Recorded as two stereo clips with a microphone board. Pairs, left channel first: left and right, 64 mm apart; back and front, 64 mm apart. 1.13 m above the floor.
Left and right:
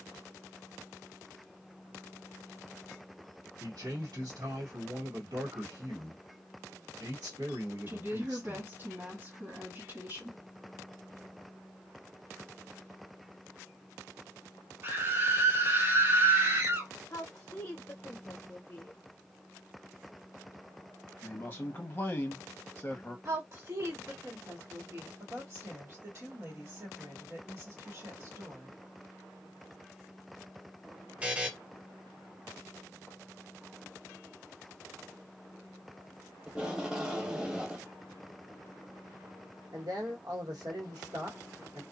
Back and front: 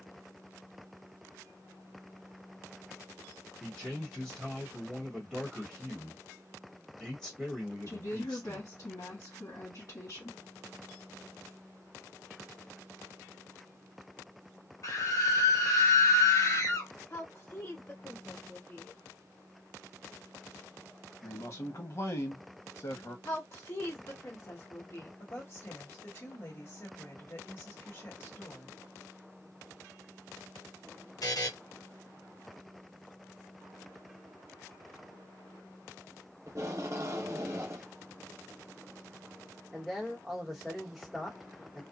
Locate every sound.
3.6 s a man speaking: 100° right, 1.3 m
7.9 s a woman speaking: 145° right, 2.0 m
14.8 s a scream: 145° right, 1.4 m
17.1 s a woman speaking: 130° left, 0.6 m
21.2 s a man speaking: 145° left, 1.1 m
23.2 s a woman speaking: 135° right, 1.4 m
25.2 s a woman speaking: 140° right, 1.6 m
31.2 s a buzzer: 160° right, 0.8 m
36.5 s tape being pulled: 15° right, 0.8 m
39.7 s a man speaking: 90° right, 1.2 m